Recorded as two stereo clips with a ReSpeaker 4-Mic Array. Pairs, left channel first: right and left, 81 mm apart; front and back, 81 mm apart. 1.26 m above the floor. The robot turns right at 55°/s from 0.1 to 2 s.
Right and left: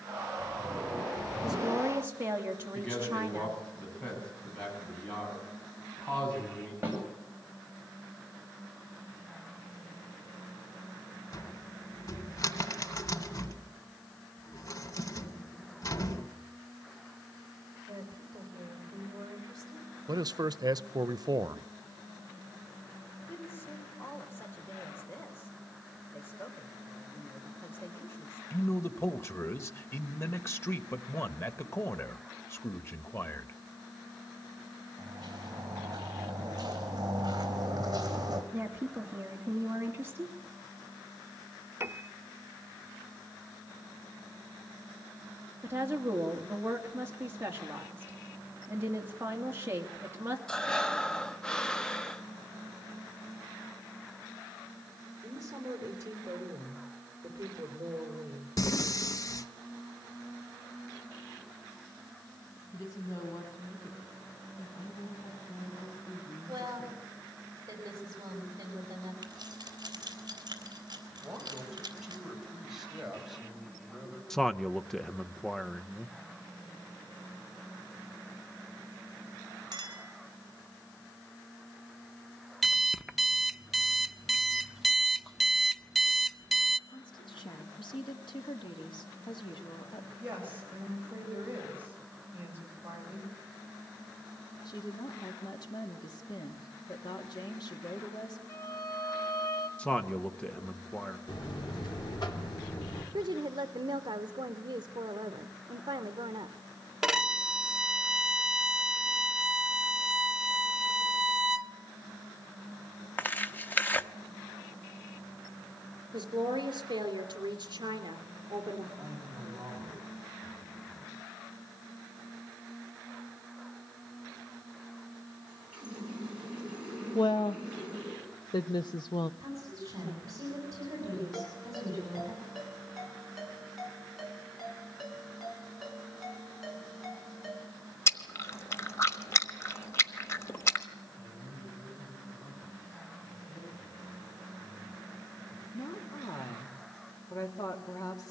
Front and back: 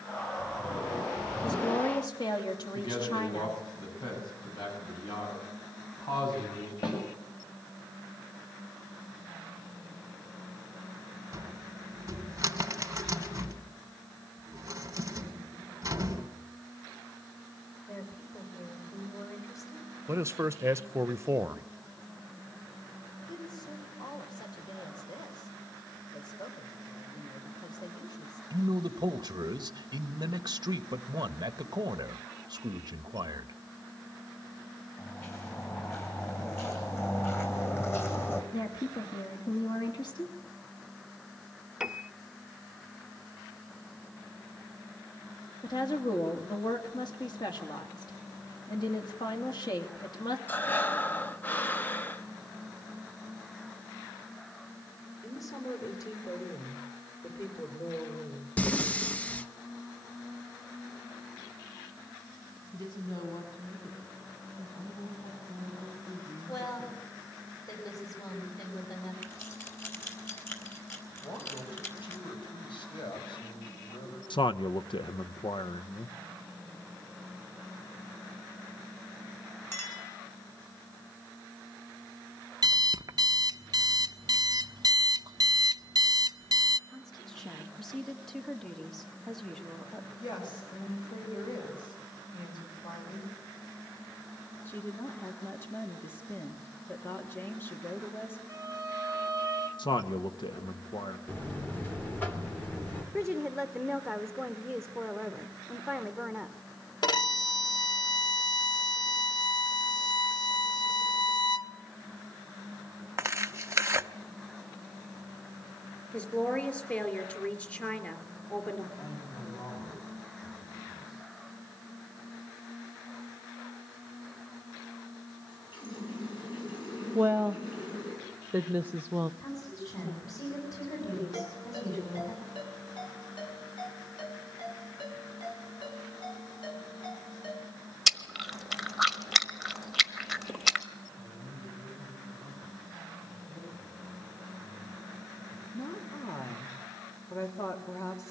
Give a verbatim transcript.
His glorious failure to reach Together China. They walked the fence to the back of the yard. Pause here. Let us first ask for reform. It didn't seem all of such a day as this. They spoke of it in the place they usually speak. You know the poulterers in the next street but one at the corner? Scrooge inquired. There are people here in whom you are interested? But as a rule, the work must be specialized, and in its final shape it must... In the summer of eighteen thirty-one, the people of Laurel Lane... Didn't know what to make of it. Well, said Missus One thing with another. Marco took two or three steps and rather... Sonia looked at him inquiringly. Proceeded to her duties, as usual. Uh, yes, I'm afraid there is, he answered quietly. She did not have much money to spend, but thought James should go to West. Sonia looked at him inquiringly. Bridget had let the milk I was going to use boil over, and finally burn up. His glorious failure to reach China opened a... Well, said Missus Welk. Constance Chen proceeded to her duties as usual. Not I, but I thought perhaps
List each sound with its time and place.
1.4 s a woman speaking: straight ahead, 3 m; by 3.6 s 30° left, 3 m
2.8 s a man speaking: 15° right, 9 m
6.8 s a snare drum: 25° left, 7.5 m
11.3 s a cupboard door: 130° right, 3 m
17.9 s a woman speaking: 45° left, 4.5 m
20.1 s a man speaking: 125° left, 0.7 m
23.3 s a woman speaking: 30° right, 4.5 m
28.5 s a man speaking: 150° right, 1.1 m
35.0 s footsteps: 55° left, 5 m; by 38.4 s 60° left, 3 m
38.5 s a woman speaking: 25° left, 3 m
41.8 s a piano: 110° left, 0.9 m
45.6 s a woman speaking: 30° left, 3 m
50.5 s breathing: 20° right, 0.6 m
55.2 s a woman speaking: 40° left, 5 m
58.6 s breathing: 70° right, 0.7 m
62.7 s a woman speaking: 40° right, 9 m
66.5 s a woman speaking: 40° left, 7.5 m
69.2 s keys jangling: 60° left, 3.5 m
71.2 s a man speaking: 5° left, 6 m
74.3 s a man speaking: 5° right, 0.8 m
79.7 s a clink: 60° left, 5 m
82.6 s an alarm clock: straight behind, 0.5 m
86.9 s a woman speaking: 85° right, 3 m
90.1 s a woman speaking: 25° left, 8 m
94.7 s a woman speaking: 65° right, 3 m
98.5 s a violin: 130° right, 1.8 m
99.8 s a man speaking: 15° right, 1.7 m
101.3 s a buzzer: 65° right, 3 m
103.1 s a woman speaking: 90° left, 0.9 m
107.0 s a violin: 5° left, 0.7 m
113.2 s tearing paper: 145° right, 0.7 m
116.1 s a woman speaking: 70° left, 3.5 m
119.0 s a man speaking: 30° left, 7 m
125.5 s a running tap: 15° left, 7.5 m
127.2 s a woman speaking: 115° right, 0.6 m
129.4 s a woman speaking: 45° left, 8.5 m
131.3 s a ringtone: straight ahead, 5.5 m
138.1 s chewing: 95° right, 1.2 m
141.2 s a man speaking: 35° right, 10 m
145.7 s a woman speaking: 50° right, 3 m